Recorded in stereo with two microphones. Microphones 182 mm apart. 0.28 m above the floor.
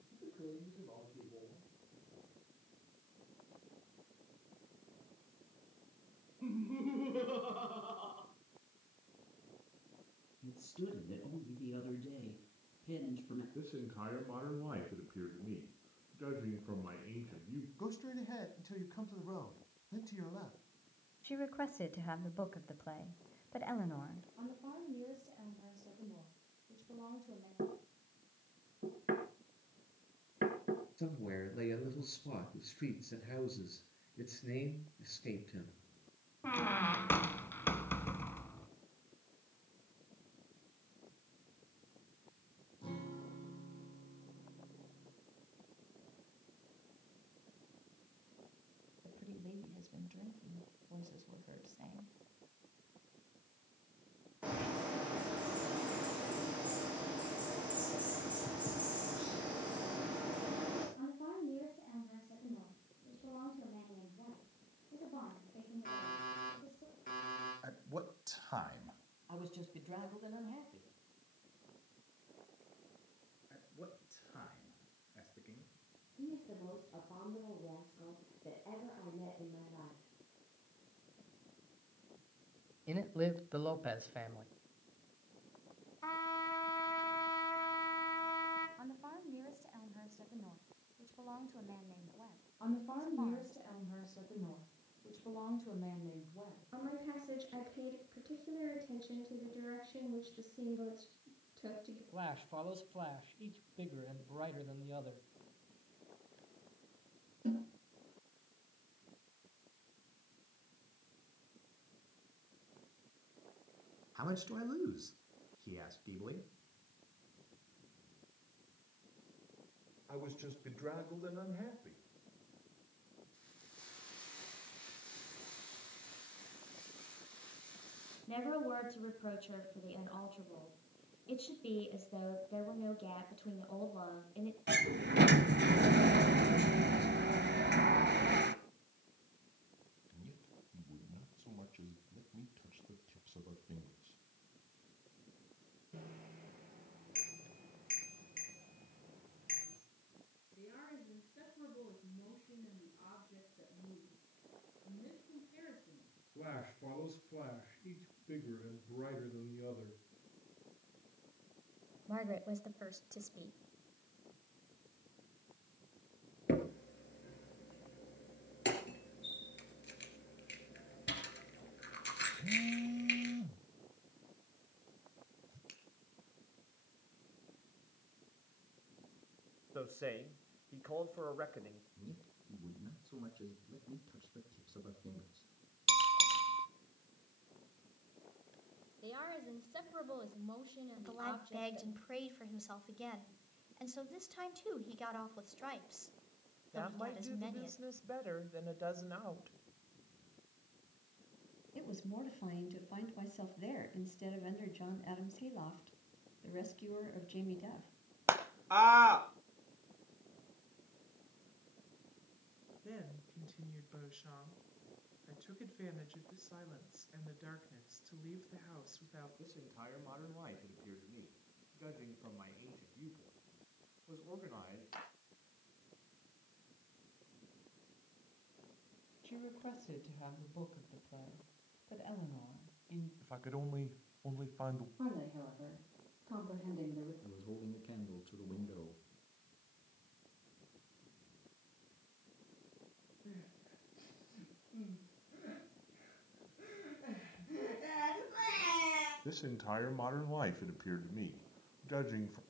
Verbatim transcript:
It stood in it only the other day. Pinned from it. This entire modern life, it appeared to me, judging from my ancient youth. Go straight ahead until you come to the road, then to your left. She requested to have the book of the play, but Eleanor... On the farm nearest to Elmhurst at the north, which belonged to a man... Somewhere lay a little spot with streets and houses. Its name escaped him. The pretty lady has been drinking, voices were heard saying. On the farm nearest to Elmhurst at the north, which belonged to a man named White, was a barn facing the road. At what time? I was just bedraggled and unhappy. At what time? Asked the king. He is the most abominable rascal that ever I met in my life. In it lived the Lopez family. On the farm nearest to Elmhurst at the north, which belonged to a man named Webb. On the farm nearest to Elmhurst at the north, which belonged to a man named Webb. On my passage, I paid particular attention to the direction which the steamboats took to... Flash follows flash, each bigger and brighter than the other. How much do I lose? He asked feebly. I was just bedraggled and unhappy. Never a word to reproach her for the unalterable. It should be as though there were no gap between the old love and it... And yet he would not so much as let me touch the tips of her fingers. They are as inseparable as motion and the objects that move. In this comparison, flash follows flash, each bigger and brighter than the other. Margaret was the first to speak. So saying, he called for a reckoning. Yet he would not so much as let me touch the tips of her fingers. They are as inseparable as motion and the, the lad begged and prayed for himself again, and so this time too he got off with stripes. That might do the business better than a dozen out. It was mortifying to find myself there instead of under John Adams Hayloft, the rescuer of Jamie Duff. Ah! Then, continued Beauchamp, I took advantage of the silence and the darkness to leave the house without... This entire modern life, it appeared to me, judging from my ancient viewpoint, was organized... She requested to have the book of the play, but Eleanor, in... If I could only, only find the... Harley, however, comprehending the... I was holding a candle to the window. This entire modern life, it appeared to me, judging from...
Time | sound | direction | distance
0.1 | a man speaking | 5° left (ahead or behind) | 8.5 m
6.4 | laughter | 5° right (ahead or behind) | 5.5 m
10.4 | a woman speaking | 40° left (ahead or behind) | 3 m
13.6 | a man speaking | 15° right (ahead or behind) | 3.5 m
17.8 | a man speaking | 20° left (ahead or behind) | 2.0 m
21.2 | a woman speaking | 10° left (ahead or behind) | 1.2 m
24.4 | a woman speaking | 20° right (ahead or behind) | 6 m
27.6 | knocking | 55° right (ahead or behind) | 2.5 m
31.0 | a man speaking | 60° left (ahead or behind) | 4.5 m
36.4 | a squeak | 10° left (ahead or behind) | 0.7 m
42.8 | a guitar | 30° left (ahead or behind) | 6 m
49.0 | a woman speaking | 45° right (ahead or behind) | 2 m
54.4 | a bird | 10° right (ahead or behind) | 8 m
61.0 | a woman speaking | 55° left (ahead or behind) | 9 m
65.8 | an alarm clock | 50° left (ahead or behind) | 9 m
67.6 | a man speaking | 20° right (ahead or behind) | 1.9 m
69.3 | a man speaking | 40° right (ahead or behind) | 2.0 m
73.5 | a man speaking | 15° left (ahead or behind) | 3.5 m
76.2 | a woman speaking | 15° left (ahead or behind) | 7 m
82.9 | a man speaking | 10° right (ahead or behind) | 1.2 m
86.0 | a trumpet | 20° left (ahead or behind) | 1.4 m
88.8 | a woman speaking | 15° right (ahead or behind) | 2 m
92.6 | a woman speaking | 20° left (ahead or behind) | 8 m
96.7 | a woman speaking | 25° right (ahead or behind) | 4.5 m
102.1 | a man speaking | 30° right (ahead or behind) | 1.3 m
107.4 | a snare drum | 45° right (ahead or behind) | 4.5 m
114.2 | a man speaking | 20° right (ahead or behind) | 2.5 m
120.1 | a man speaking | 15° right (ahead or behind) | 5 m
123.3 | frying | 5° left (ahead or behind) | 9 m
128.3 | a woman speaking | 35° left (ahead or behind) | 3.5 m
134.7 | a sliding door | 70° right (ahead or behind) | 0.8 m
140.1 | a man speaking | 45° right (ahead or behind) | 2.0 m
145.9 | a bicycle bell | 55° right (ahead or behind) | 5 m
150.6 | a woman speaking | 65° left (ahead or behind) | 4 m
156.3 | a man speaking | 65° left (ahead or behind) | 4.5 m
162.1 | a woman speaking | 15° right (ahead or behind) | 1.4 m
166.5 | a crack | 80° left | 3 m
172.4 | a phone buzzing | 20° right (ahead or behind) | 0.9 m
175.7 | a finger snap | 60° left (ahead or behind) | 2.5 m
179.8 | a man speaking | 15° right (ahead or behind) | 1.1 m
182.0 | a man speaking | 25° right (ahead or behind) | 3 m
185.9 | a bell | 35° right (ahead or behind) | 0.8 m
189.0 | a woman speaking | 25° right (ahead or behind) | 1.6 m
191.0 | a woman speaking | centre (ahead or behind) | 1.5 m
196.7 | a woman speaking | 15° right (ahead or behind) | 1.1 m
201.8 | a woman speaking | 45° left (ahead or behind) | 2.5 m
208.3 | a scream | 15° right (ahead or behind) | 1.2 m
212.8 | a woman speaking | 5° right (ahead or behind) | 3.5 m
219.4 | a man speaking | 20° right (ahead or behind) | 3 m
224.9 | a clap | 50° left (ahead or behind) | 9.5 m
229.2 | a woman speaking | 40° left (ahead or behind) | 1.9 m
233.2 | a man speaking | 10° right (ahead or behind) | 1.4 m
235.0 | a woman speaking | 20° right (ahead or behind) | 7.5 m
237.2 | a man speaking | 30° left (ahead or behind) | 3 m
243.2 | crying | 50° left (ahead or behind) | 6.5 m
249.2 | a man speaking | 20° left (ahead or behind) | 1.4 m